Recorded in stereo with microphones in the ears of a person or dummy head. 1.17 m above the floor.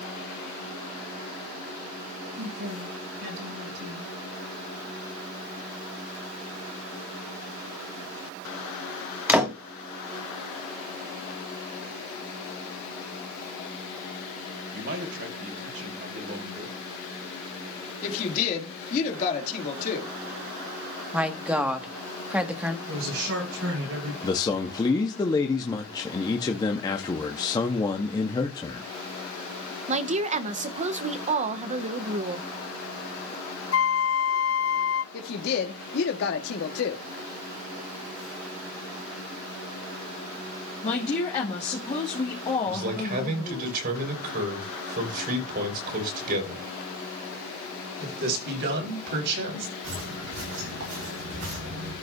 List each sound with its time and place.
2.4 s a woman speaking: 85° right, 7.5 m
9.3 s a door slam: 5° right (ahead or behind), 1.5 m
14.7 s a man speaking: 55° right (ahead or behind), 3 m
18.0 s a woman speaking: 40° left (ahead or behind), 2 m
21.1 s a woman speaking: 5° right (ahead or behind), 1.3 m
22.9 s a man speaking: 75° right (ahead or behind), 6.5 m
24.2 s a man speaking: 20° left (ahead or behind), 0.7 m
29.9 s a woman speaking: 35° right (ahead or behind), 0.6 m
33.7 s a flute: 70° left (ahead or behind), 0.9 m
35.1 s a woman speaking: 55° left (ahead or behind), 1.1 m
40.8 s a woman speaking: 30° left (ahead or behind), 1.5 m
42.7 s a man speaking: 55° right (ahead or behind), 3.5 m
48.0 s a man speaking: 65° right (ahead or behind), 4 m
49.8 s footsteps: 75° right (ahead or behind), 7.5 m; by 51.9 s 80° right, 7 m